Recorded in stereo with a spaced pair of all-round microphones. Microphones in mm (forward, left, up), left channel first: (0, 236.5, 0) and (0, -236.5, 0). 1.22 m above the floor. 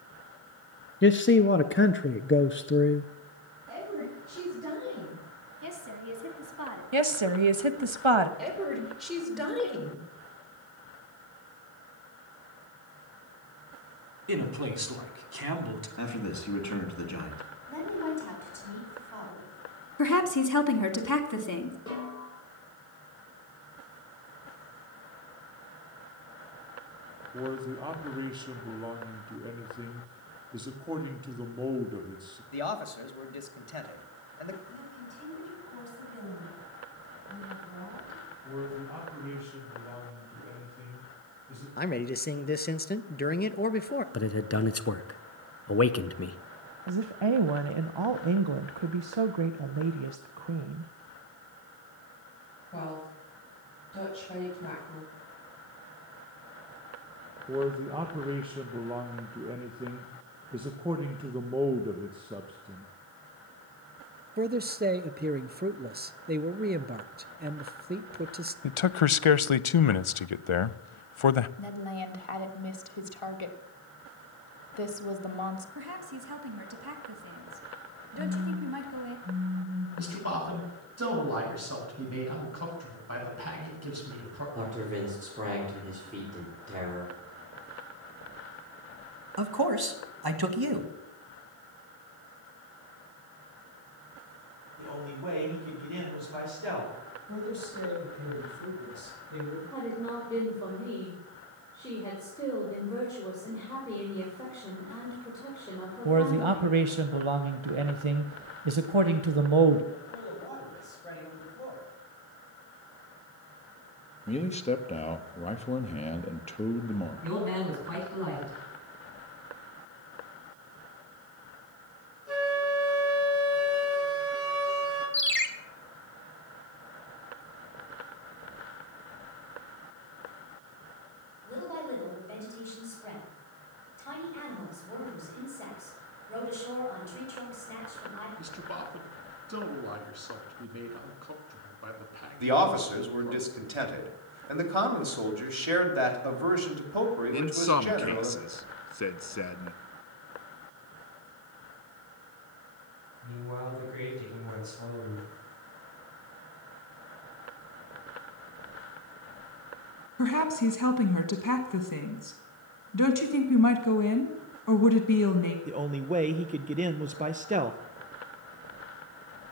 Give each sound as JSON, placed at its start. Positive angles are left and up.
{"t": 1.0, "sound": "a man speaking", "side_deg": 25, "distance_m": 0.6}
{"t": 3.7, "sound": "a woman speaking", "side_deg": -10, "distance_m": 8.0}
{"t": 5.6, "sound": "a woman speaking", "side_deg": -40, "distance_m": 3.5}
{"t": 6.9, "sound": "a woman speaking", "side_deg": -65, "distance_m": 1.1}
{"t": 8.4, "sound": "a woman speaking", "side_deg": 0, "distance_m": 4.5}
{"t": 14.3, "sound": "a man speaking", "side_deg": -45, "distance_m": 2.5}
{"t": 16.0, "sound": "a man speaking", "side_deg": 35, "distance_m": 2.5}
{"t": 17.7, "sound": "a woman speaking", "side_deg": 5, "distance_m": 8.5}
{"t": 20.0, "sound": "a woman speaking", "side_deg": 35, "distance_m": 2.0}
{"t": 21.9, "sound": "a snare drum", "side_deg": -10, "distance_m": 9.5}
{"t": 27.3, "sound": "a man speaking", "side_deg": -10, "distance_m": 1.8}
{"t": 32.5, "sound": "a man speaking", "side_deg": 80, "distance_m": 1.5}
{"t": 34.7, "sound": "a woman speaking", "side_deg": -15, "distance_m": 9.5}
{"t": 38.4, "sound": "a man speaking", "side_deg": -5, "distance_m": 7.5}
{"t": 41.8, "sound": "a man speaking", "side_deg": 20, "distance_m": 0.8}
{"t": 44.1, "sound": "a man speaking", "side_deg": 30, "distance_m": 0.8}
{"t": 46.9, "sound": "a woman speaking", "side_deg": -60, "distance_m": 0.6}
{"t": 52.7, "sound": "a woman speaking", "side_deg": 10, "distance_m": 7.5}
{"t": 57.5, "sound": "a man speaking", "side_deg": -10, "distance_m": 1.2}
{"t": 64.4, "sound": "a man speaking", "side_deg": -20, "distance_m": 0.6}
{"t": 68.6, "sound": "a man speaking", "side_deg": 75, "distance_m": 0.6}
{"t": 71.6, "sound": "a woman speaking", "side_deg": 85, "distance_m": 1.6}
{"t": 75.8, "sound": "a woman speaking", "side_deg": -50, "distance_m": 2.0}
{"t": 78.2, "sound": "a phone buzzing", "side_deg": -55, "distance_m": 5.0}
{"t": 80.0, "sound": "a man speaking", "side_deg": -30, "distance_m": 7.5}
{"t": 84.5, "sound": "a man speaking", "side_deg": -15, "distance_m": 4.5}
{"t": 89.4, "sound": "a man speaking", "side_deg": -45, "distance_m": 1.8}
{"t": 94.8, "sound": "a man speaking", "side_deg": -45, "distance_m": 5.5}
{"t": 97.3, "sound": "a man speaking", "side_deg": -40, "distance_m": 6.0}
{"t": 99.7, "sound": "a woman speaking", "side_deg": 5, "distance_m": 6.0}
{"t": 106.0, "sound": "a man speaking", "side_deg": -70, "distance_m": 1.0}
{"t": 109.9, "sound": "a man speaking", "side_deg": 5, "distance_m": 8.5}
{"t": 114.3, "sound": "a man speaking", "side_deg": 15, "distance_m": 1.3}
{"t": 117.2, "sound": "a man speaking", "side_deg": -40, "distance_m": 9.5}
{"t": 122.3, "sound": "a flute", "side_deg": 0, "distance_m": 8.5}
{"t": 125.1, "sound": "a ringtone", "side_deg": 25, "distance_m": 1.4}
{"t": 131.4, "sound": "a woman speaking", "side_deg": 5, "distance_m": 8.5}
{"t": 138.4, "sound": "a man speaking", "side_deg": -30, "distance_m": 2.5}
{"t": 142.4, "sound": "a man speaking", "side_deg": -70, "distance_m": 2.5}
{"t": 147.3, "sound": "a man speaking", "side_deg": 35, "distance_m": 0.8}
{"t": 153.2, "sound": "a man speaking", "side_deg": -45, "distance_m": 6.5}
{"t": 160.2, "sound": "a woman speaking", "side_deg": 40, "distance_m": 1.5}
{"t": 165.7, "sound": "a man speaking", "side_deg": -15, "distance_m": 0.6}